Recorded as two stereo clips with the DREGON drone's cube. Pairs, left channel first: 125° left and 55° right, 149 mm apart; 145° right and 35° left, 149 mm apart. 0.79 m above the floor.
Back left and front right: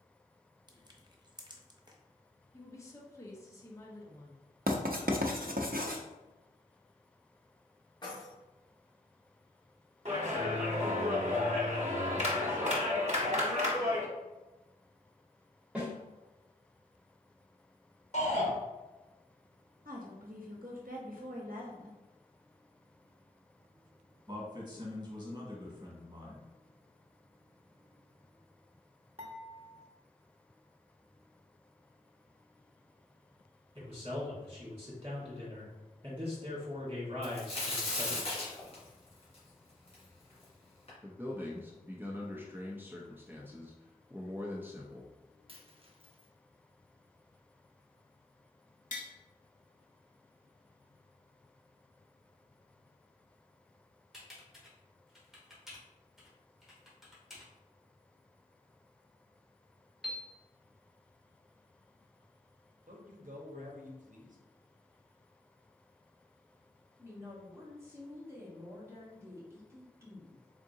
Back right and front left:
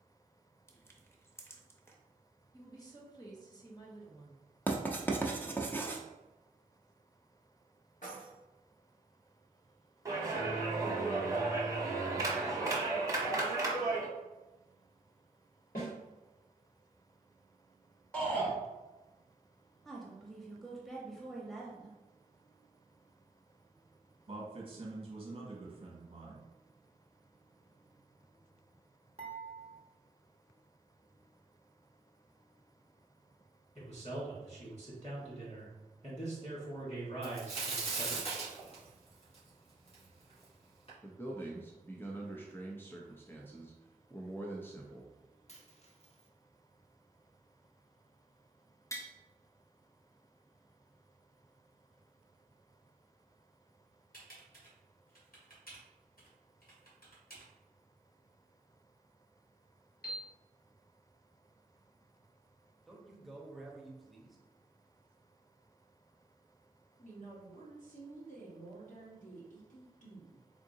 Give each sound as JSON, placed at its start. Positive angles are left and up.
{"t": 0.7, "sound": "crushing", "azimuth_deg": -85, "distance_m": 0.5}
{"t": 2.5, "sound": "a woman speaking", "azimuth_deg": 175, "distance_m": 0.9}
{"t": 4.7, "sound": "writing", "azimuth_deg": -70, "distance_m": 0.5}
{"t": 8.0, "sound": "keys jangling", "azimuth_deg": -175, "distance_m": 1.3}
{"t": 10.1, "sound": "a clap", "azimuth_deg": -30, "distance_m": 1.1}
{"t": 15.8, "sound": "a snare drum", "azimuth_deg": -135, "distance_m": 1.9}
{"t": 18.1, "sound": "a shout", "azimuth_deg": 135, "distance_m": 1.5}
{"t": 19.9, "sound": "a woman speaking", "azimuth_deg": -60, "distance_m": 0.9}
{"t": 24.3, "sound": "a man speaking", "azimuth_deg": -5, "distance_m": 1.3}
{"t": 29.2, "sound": "dishes clattering", "azimuth_deg": -10, "distance_m": 0.8}
{"t": 33.8, "sound": "a man speaking", "azimuth_deg": -105, "distance_m": 1.9}
{"t": 37.2, "sound": "a crack", "azimuth_deg": 170, "distance_m": 1.9}
{"t": 41.0, "sound": "a man speaking", "azimuth_deg": -105, "distance_m": 0.6}
{"t": 45.5, "sound": "a dropped coin", "azimuth_deg": -105, "distance_m": 0.6}
{"t": 48.9, "sound": "tapping", "azimuth_deg": 145, "distance_m": 0.6}
{"t": 54.1, "sound": "typing on a keyboard", "azimuth_deg": -145, "distance_m": 1.3}
{"t": 60.0, "sound": "a piano", "azimuth_deg": -145, "distance_m": 0.7}
{"t": 62.9, "sound": "a man speaking", "azimuth_deg": -55, "distance_m": 0.9}
{"t": 67.0, "sound": "a woman speaking", "azimuth_deg": -125, "distance_m": 1.2}